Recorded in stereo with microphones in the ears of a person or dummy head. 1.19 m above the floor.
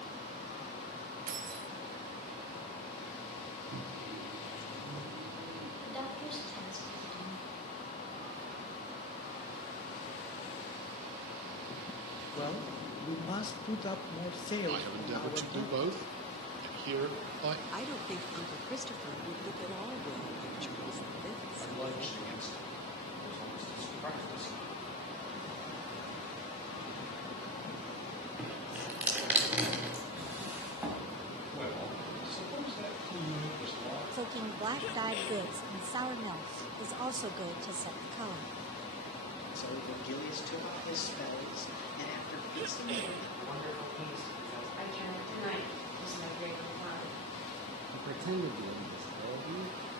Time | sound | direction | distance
1.3 | keys jangling | 55° right (ahead or behind) | 1.4 m
3.7 | a microwave | 60° right (ahead or behind) | 1.8 m
5.8 | a woman speaking | centre (ahead or behind) | 5 m
12.3 | a man speaking | 30° left (ahead or behind) | 1.6 m
14.7 | a man speaking | 65° right (ahead or behind) | 0.9 m
17.7 | a woman speaking | 5° left (ahead or behind) | 0.6 m
21.6 | a man speaking | 10° left (ahead or behind) | 6 m
28.4 | dripping | 10° right (ahead or behind) | 3 m
30.2 | a drawer | 15° right (ahead or behind) | 5 m
31.5 | a man speaking | centre (ahead or behind) | 6 m
34.1 | a woman speaking | 25° right (ahead or behind) | 0.6 m
39.5 | a man speaking | 60° left (ahead or behind) | 2.5 m
43.4 | a man speaking | 5° right (ahead or behind) | 7 m
44.8 | a woman speaking | 5° left (ahead or behind) | 9 m
47.9 | a man speaking | 55° right (ahead or behind) | 0.8 m